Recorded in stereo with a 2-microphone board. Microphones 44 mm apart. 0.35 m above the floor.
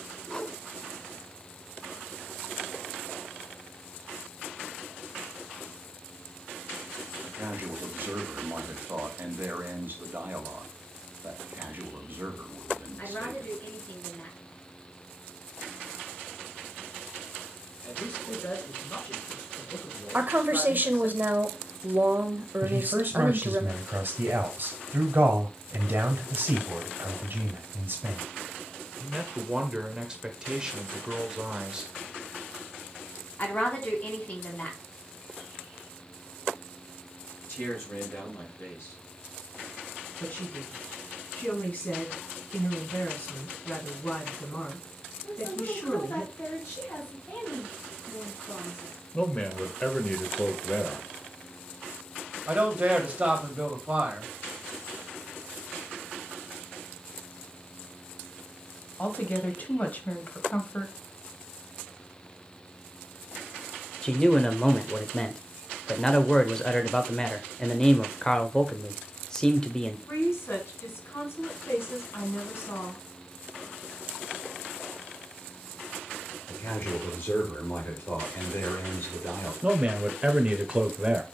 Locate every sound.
0.3 s a whoosh: 20° left (ahead or behind), 0.7 m
7.2 s a man speaking: 45° right (ahead or behind), 1.9 m
13.0 s a woman speaking: 35° left (ahead or behind), 5 m
17.8 s a man speaking: 35° left (ahead or behind), 4 m
20.1 s a woman speaking: 40° right (ahead or behind), 1.1 m
22.6 s a man speaking: 45° right (ahead or behind), 1.5 m
29.0 s a man speaking: 15° right (ahead or behind), 1.4 m
33.4 s a woman speaking: 35° left (ahead or behind), 3.5 m
37.4 s a man speaking: 55° left (ahead or behind), 5 m
40.2 s a woman speaking: 35° left (ahead or behind), 4 m
45.2 s a woman speaking: 55° left (ahead or behind), 3 m
49.1 s a man speaking: 25° left (ahead or behind), 1.4 m
52.5 s a man speaking: 30° right (ahead or behind), 1.9 m
59.0 s a woman speaking: 35° left (ahead or behind), 1.5 m
64.0 s a man speaking: 15° left (ahead or behind), 0.8 m
70.1 s a woman speaking: 60° left (ahead or behind), 3 m
76.5 s a man speaking: 50° left (ahead or behind), 5.5 m
79.6 s a man speaking: 20° right (ahead or behind), 1.0 m